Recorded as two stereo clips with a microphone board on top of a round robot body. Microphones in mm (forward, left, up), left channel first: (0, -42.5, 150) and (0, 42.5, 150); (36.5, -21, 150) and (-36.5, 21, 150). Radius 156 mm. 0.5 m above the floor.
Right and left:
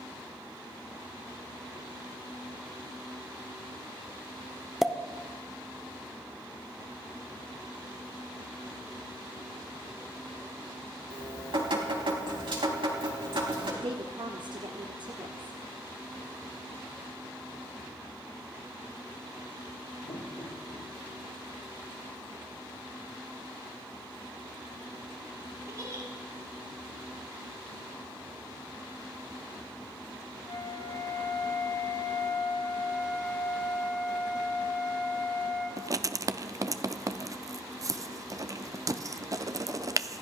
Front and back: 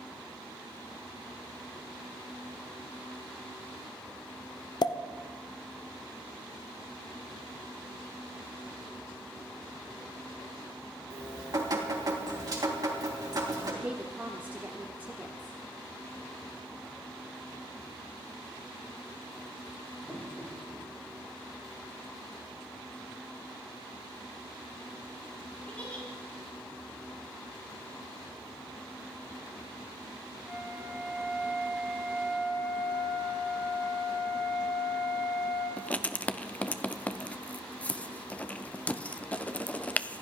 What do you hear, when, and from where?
4.8 s a pop: straight ahead, 0.8 m
11.1 s dripping: 105° left, 4 m
13.8 s a woman speaking: 80° left, 1.3 m
20.1 s knocking: 110° right, 9 m
25.7 s a giggle: 40° left, 5.5 m
30.4 s a flute: 130° right, 7 m
35.8 s writing: 40° left, 0.6 m